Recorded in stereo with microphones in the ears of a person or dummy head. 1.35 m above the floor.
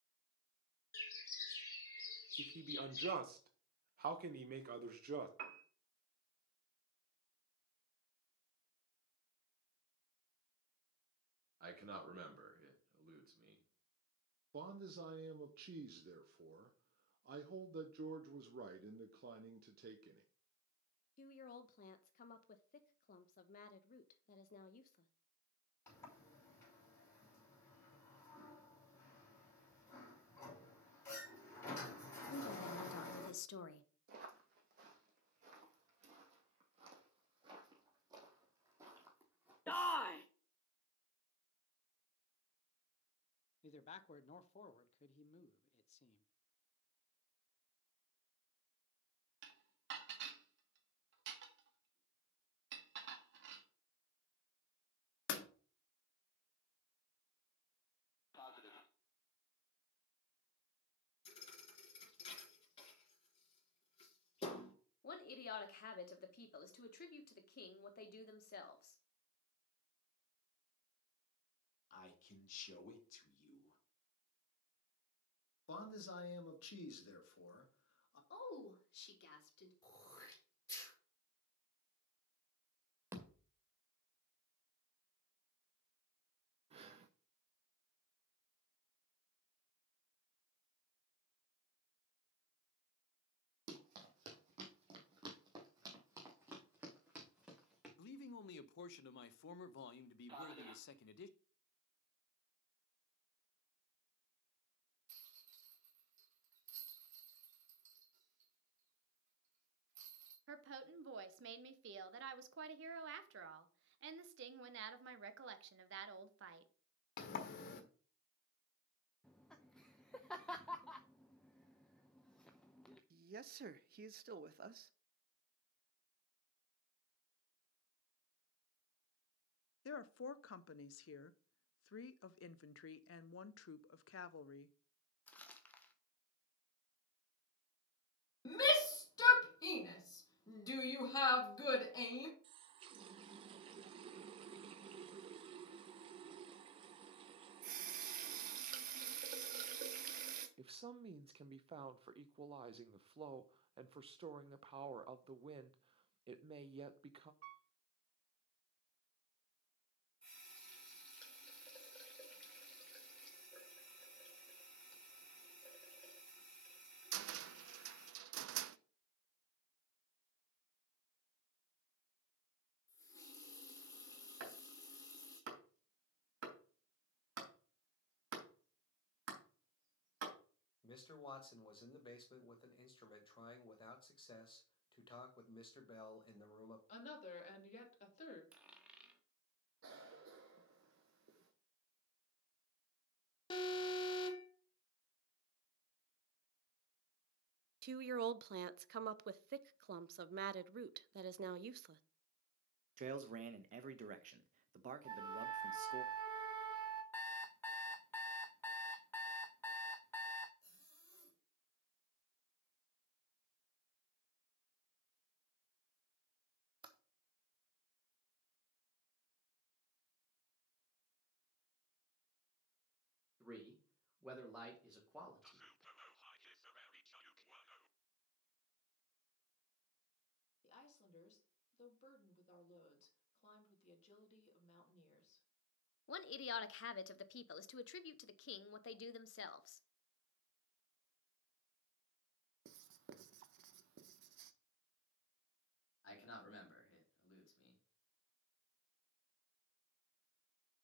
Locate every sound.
0.9 s a bird: 20° left (ahead or behind), 4.5 m
2.4 s a man speaking: 50° right (ahead or behind), 1.3 m
5.4 s a piano: 45° right (ahead or behind), 1.0 m
11.6 s a man speaking: 50° right (ahead or behind), 1.5 m
14.5 s a man speaking: 45° right (ahead or behind), 0.7 m
21.2 s a woman speaking: 55° left (ahead or behind), 0.8 m
25.9 s a sliding door: 20° left (ahead or behind), 4.5 m
32.3 s a woman speaking: 70° left (ahead or behind), 0.7 m
34.1 s footsteps: 55° right (ahead or behind), 4 m; by 39.6 s 10° right (ahead or behind), 3.5 m
39.7 s a shout: 5° left (ahead or behind), 0.6 m
43.6 s a man speaking: 40° left (ahead or behind), 0.6 m
49.4 s dishes clattering: 65° right (ahead or behind), 1.7 m
55.3 s a door slam: 70° left (ahead or behind), 1.5 m
58.3 s a man speaking: 25° left (ahead or behind), 0.7 m
61.2 s a thud: 35° left (ahead or behind), 3 m
65.0 s a woman speaking: 50° left (ahead or behind), 1.5 m
71.9 s a man speaking: 50° left (ahead or behind), 2 m
75.7 s a man speaking: 85° left, 2 m
78.3 s a woman speaking: 65° left (ahead or behind), 3 m
79.8 s throat clearing: 25° left (ahead or behind), 4.5 m
83.1 s a thud: 10° right (ahead or behind), 1.9 m
86.7 s breathing: 35° right (ahead or behind), 0.7 m
93.7 s running footsteps: 45° right (ahead or behind), 2 m; by 97.9 s centre (ahead or behind), 3.5 m
98.0 s a man speaking: 60° left (ahead or behind), 0.7 m
100.3 s a man speaking: 30° right (ahead or behind), 1.0 m
105.1 s a rattle: 40° right (ahead or behind), 1.2 m
110.5 s a woman speaking: 65° right (ahead or behind), 0.9 m
117.2 s a sliding door: 50° left (ahead or behind), 1.4 m
119.2 s laughter: 5° left (ahead or behind), 0.6 m
123.1 s a man speaking: 50° right (ahead or behind), 0.6 m
129.8 s a woman speaking: 65° left (ahead or behind), 0.6 m
135.3 s crumpling: 15° left (ahead or behind), 1.3 m
138.4 s a shout: 25° left (ahead or behind), 2.5 m
142.4 s a running tap: 30° right (ahead or behind), 0.5 m
147.6 s a running tap: 45° right (ahead or behind), 1.3 m
150.6 s a woman speaking: 35° right (ahead or behind), 0.7 m
157.4 s a piano: 75° right (ahead or behind), 3 m
160.2 s a running tap: 10° left (ahead or behind), 2.5 m
167.1 s a cupboard door: 75° right (ahead or behind), 0.5 m
172.9 s a running tap: 10° left (ahead or behind), 1.3 m
174.4 s chopping: 70° right (ahead or behind), 3 m
180.8 s a man speaking: 25° left (ahead or behind), 1.6 m
186.9 s a woman speaking: 45° left (ahead or behind), 2.5 m
188.5 s a dropped coin: 5° right (ahead or behind), 1.2 m
189.8 s a cough: 70° right (ahead or behind), 1.1 m
193.5 s an alarm: 30° left (ahead or behind), 1.3 m
197.8 s a woman speaking: 50° right (ahead or behind), 0.6 m
203.0 s a man speaking: 45° right (ahead or behind), 0.9 m
205.0 s a flute: 25° right (ahead or behind), 1.7 m
207.1 s an alarm clock: 10° left (ahead or behind), 0.7 m
210.6 s a zipper: 25° left (ahead or behind), 4.5 m
216.8 s typing on a keyboard: 30° right (ahead or behind), 0.9 m
223.4 s a man speaking: 5° right (ahead or behind), 1.7 m
225.4 s whispering: 5° left (ahead or behind), 0.7 m
230.6 s a woman speaking: 40° left (ahead or behind), 3 m
236.1 s a woman speaking: 65° left (ahead or behind), 0.8 m
242.7 s writing: 55° right (ahead or behind), 0.6 m
246.0 s a man speaking: 80° left, 3.5 m